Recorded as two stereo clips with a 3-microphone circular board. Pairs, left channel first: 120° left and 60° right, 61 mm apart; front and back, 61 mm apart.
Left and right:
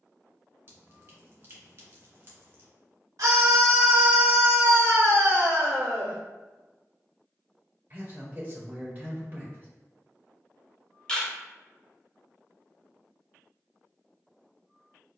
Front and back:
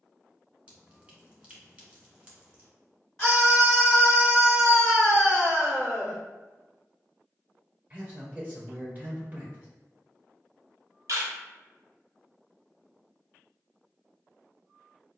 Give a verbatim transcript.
Perhaps I'll get somewhere in time for breakfast.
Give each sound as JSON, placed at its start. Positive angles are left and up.
{"t": 0.7, "sound": "dripping", "azimuth_deg": -110, "distance_m": 1.7}
{"t": 3.2, "sound": "a scream", "azimuth_deg": -85, "distance_m": 0.7}
{"t": 7.9, "sound": "a man speaking", "azimuth_deg": -120, "distance_m": 1.9}
{"t": 11.1, "sound": "a camera shutter", "azimuth_deg": -165, "distance_m": 1.4}